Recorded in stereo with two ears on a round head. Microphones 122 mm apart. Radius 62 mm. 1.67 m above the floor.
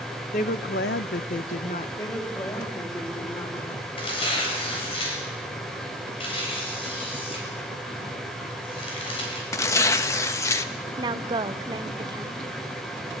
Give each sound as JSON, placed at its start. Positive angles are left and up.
{"t": 0.3, "sound": "a woman speaking", "side_deg": 50, "distance_m": 1.1}
{"t": 2.0, "sound": "a woman speaking", "side_deg": 25, "distance_m": 4.0}
{"t": 4.0, "sound": "tearing paper", "side_deg": 40, "distance_m": 7.0}
{"t": 9.5, "sound": "tearing paper", "side_deg": 20, "distance_m": 1.1}
{"t": 11.0, "sound": "a woman speaking", "side_deg": -30, "distance_m": 1.0}